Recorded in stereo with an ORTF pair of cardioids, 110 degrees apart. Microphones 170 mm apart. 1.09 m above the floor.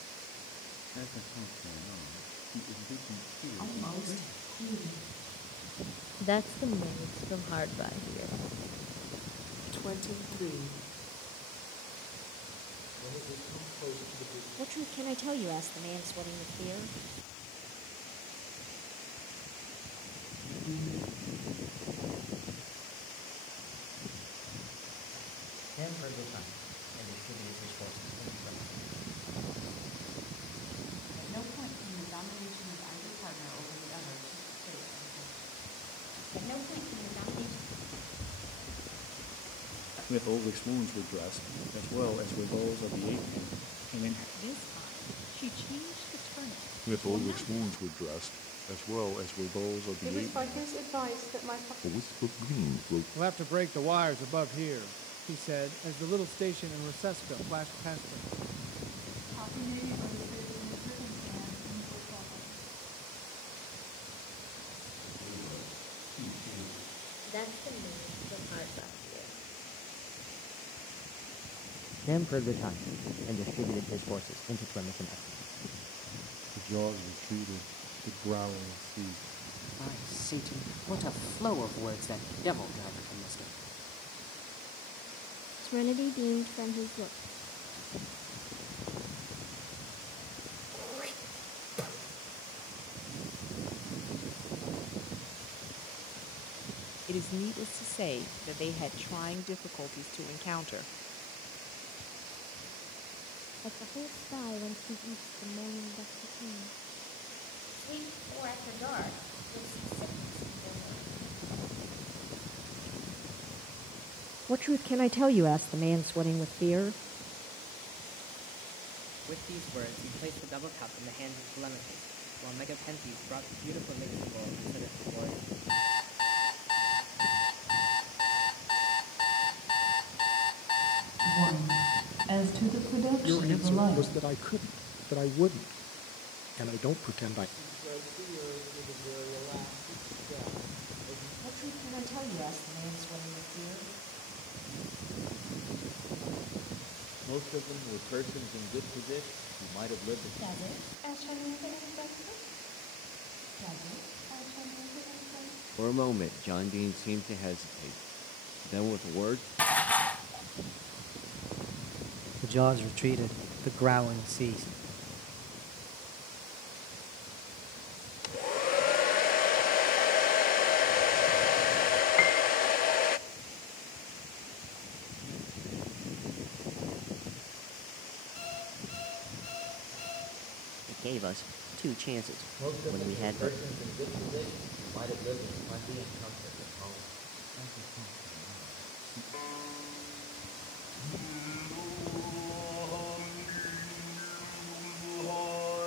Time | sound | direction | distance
0.9 | a man speaking | 70° left | 1.5 m
3.4 | a woman speaking | 15° left | 8.5 m
6.2 | a woman speaking | 45° left | 0.8 m
9.7 | a woman speaking | 30° left | 3 m
13.0 | a man speaking | 60° left | 4.5 m
14.6 | a woman speaking | 40° right | 1.2 m
20.6 | a piano | 35° left | 7 m
25.8 | a man speaking | 60° left | 4.5 m
31.2 | a woman speaking | 15° left | 6.5 m
36.3 | a woman speaking | 55° left | 5 m
37.7 | running footsteps | 15° left | 6.5 m
40.1 | a man speaking | 60° left | 1.6 m
44.4 | a woman speaking | 35° left | 2.0 m
46.9 | a man speaking | straight ahead | 0.6 m
50.0 | a woman speaking | 15° right | 3 m
51.8 | a man speaking | 55° left | 0.6 m
53.1 | a man speaking | 50° right | 0.6 m
59.3 | a woman speaking | 15° right | 9.5 m
65.0 | a man speaking | 70° left | 8.5 m
67.3 | a woman speaking | 50° left | 4.5 m
72.1 | a man speaking | 15° left | 0.5 m
76.5 | a man speaking | 50° right | 1.0 m
79.8 | a man speaking | 25° left | 2 m
85.6 | a woman speaking | 60° left | 0.8 m
90.7 | throat clearing | 5° right | 3.5 m
97.1 | a woman speaking | 40° left | 0.7 m
103.6 | a woman speaking | 20° left | 0.9 m
107.8 | a woman speaking | 65° left | 6 m
114.5 | a woman speaking | 10° right | 0.5 m
119.3 | a man speaking | 55° right | 1.7 m
125.7 | an alarm clock | 30° left | 0.8 m
131.2 | a woman speaking | 30° right | 8 m
133.2 | a man speaking | 70° left | 0.6 m
137.6 | a woman speaking | 35° right | 5 m
141.4 | a woman speaking | 25° right | 7 m
147.3 | a man speaking | 65° left | 1.4 m
150.4 | a woman speaking | 35° left | 5.5 m
153.6 | a woman speaking | 30° right | 7.5 m
155.8 | a man speaking | 50° left | 0.5 m
159.6 | dishes clattering | 10° left | 0.8 m
162.4 | a man speaking | 50° right | 0.7 m
168.2 | a hair dryer | 55° left | 1.2 m
172.2 | a piano | 55° left | 0.7 m
178.3 | an alarm clock | 40° left | 8.5 m
180.9 | a man speaking | 55° right | 0.7 m
182.6 | a man speaking | 25° right | 6 m
187.6 | a man speaking | 25° right | 8.5 m
189.3 | a piano | 45° left | 3 m
191.0 | singing | 35° left | 3.5 m